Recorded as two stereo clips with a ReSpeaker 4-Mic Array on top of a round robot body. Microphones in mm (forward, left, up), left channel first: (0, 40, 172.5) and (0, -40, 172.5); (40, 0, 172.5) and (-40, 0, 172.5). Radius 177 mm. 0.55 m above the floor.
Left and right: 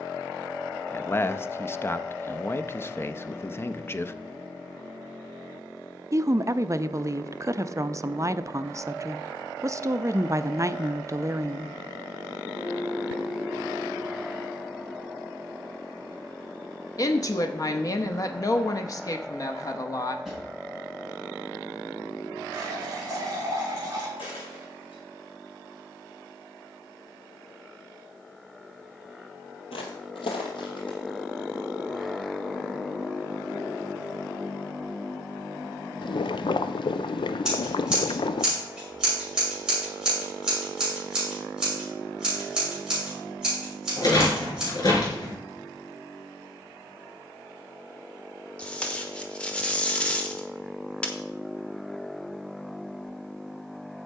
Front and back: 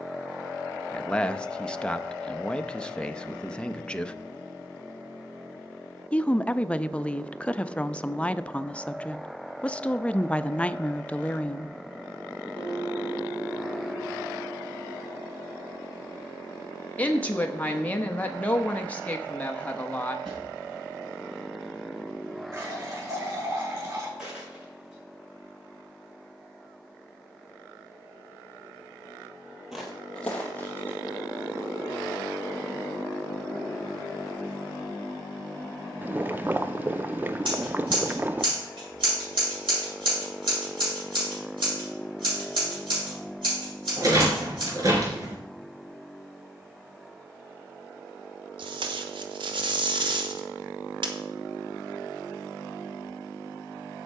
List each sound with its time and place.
0.9 s a man speaking: 65° left, 0.8 m
6.1 s a woman speaking: 70° right, 0.7 m
12.6 s a guitar: 165° right, 3 m
17.0 s a woman speaking: 65° left, 1.1 m
20.2 s a drawer: 170° right, 5.5 m
22.5 s a running tap: 140° right, 7.5 m
24.2 s a dropped coin: 95° left, 4.5 m
29.7 s footsteps: 95° left, 1.0 m; by 31.0 s 65° left, 1.8 m
36.0 s boiling: 110° left, 0.6 m
37.5 s scissors: 170° right, 7 m
44.0 s a rattle: 130° left, 3.5 m
48.6 s tape being pulled: 170° left, 1.2 m